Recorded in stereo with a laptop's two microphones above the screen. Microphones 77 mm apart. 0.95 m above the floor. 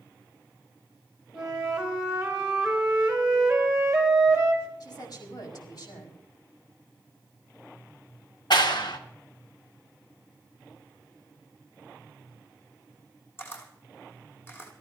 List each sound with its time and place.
1.3 s a flute: 15° right (ahead or behind), 5.5 m
4.8 s a woman speaking: 60° left (ahead or behind), 4.5 m
8.5 s a clap: 75° left (ahead or behind), 1.8 m
13.4 s a camera shutter: 30° left (ahead or behind), 3 m